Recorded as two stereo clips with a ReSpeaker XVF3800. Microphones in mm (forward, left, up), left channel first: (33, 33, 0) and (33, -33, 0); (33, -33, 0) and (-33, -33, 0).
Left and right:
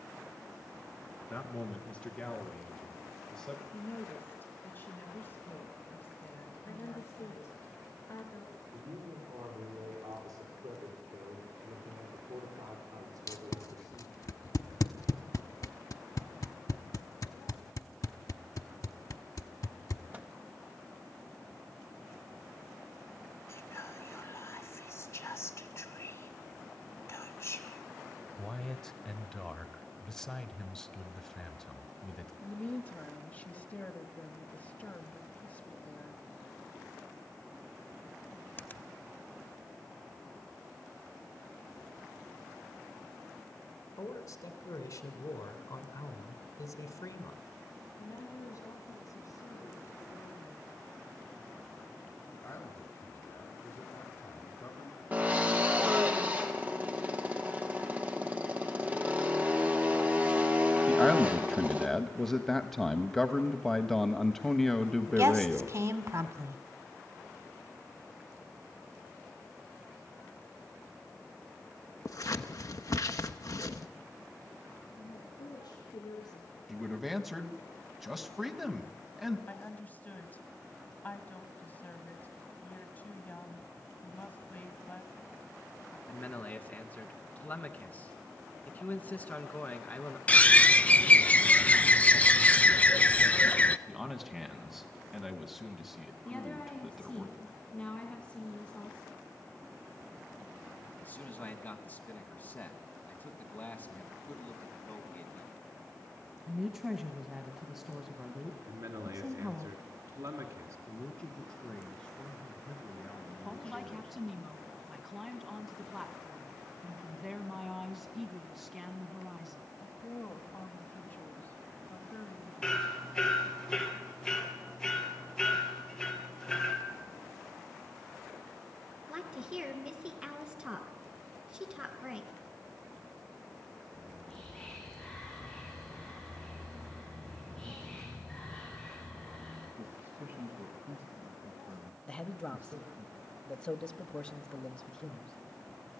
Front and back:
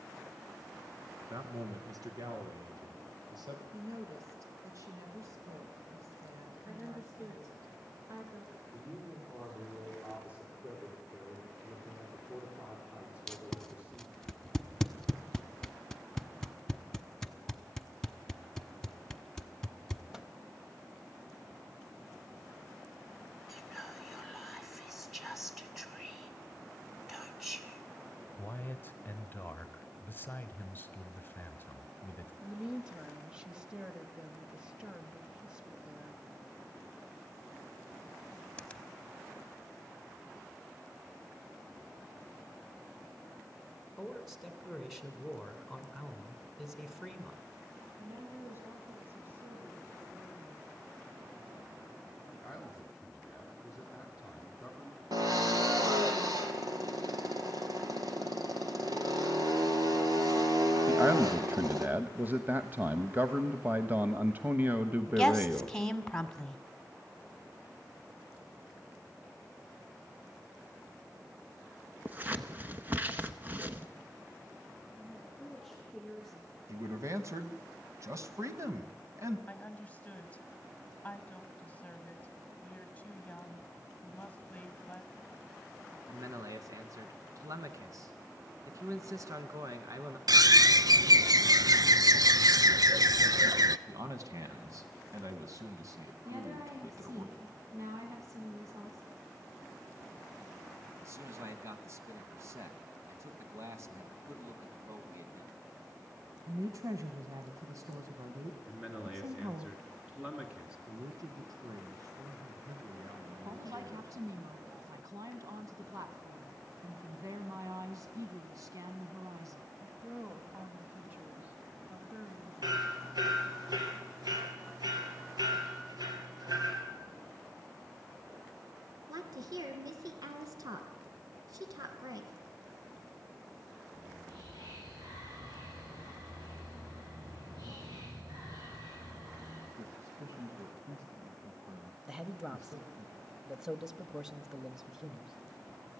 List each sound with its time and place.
1.2 s a man speaking: 150° left, 2.5 m; by 3.6 s 170° left, 5 m
3.7 s a woman speaking: 145° left, 3 m
6.7 s a woman speaking: 135° left, 3.5 m
8.7 s a man speaking: 110° right, 10 m
13.3 s tape being pulled: 80° left, 0.9 m
20.1 s a microwave: 110° right, 0.8 m
23.5 s whispering: 95° left, 2 m
28.3 s a man speaking: 15° left, 1.1 m
32.4 s a woman speaking: 120° left, 1.4 m
38.6 s a finger snap: 60° left, 0.8 m
44.0 s a man speaking: 95° left, 2.5 m
48.0 s a woman speaking: 120° left, 5 m
52.3 s a man speaking: 100° left, 2.0 m
55.1 s a drill: 155° right, 2.5 m
60.9 s a man speaking: 170° left, 1.1 m
65.1 s a woman speaking: 80° right, 1.6 m
72.0 s scissors: 120° left, 1.1 m
75.0 s a woman speaking: 90° left, 5.5 m
76.7 s a man speaking: 175° right, 1.8 m
79.5 s a woman speaking: 50° left, 1.6 m
86.1 s a man speaking: 150° left, 2 m
90.3 s a bird: 160° left, 0.6 m
93.9 s a man speaking: 175° right, 2.5 m
96.2 s a woman speaking: 160° left, 2.5 m
101.0 s a man speaking: 145° left, 2 m
106.5 s a woman speaking: 170° right, 1.7 m
108.7 s a man speaking: 105° right, 2.5 m
110.9 s a man speaking: 165° left, 2.5 m
113.5 s a woman speaking: 175° right, 2.5 m
119.8 s a woman speaking: 135° left, 2 m
122.6 s hammering: 170° left, 4 m
129.1 s a woman speaking: 160° right, 3.5 m
133.9 s whispering: 170° left, 5.5 m
139.8 s a man speaking: 140° right, 2.5 m
142.1 s a man speaking: 120° left, 1.0 m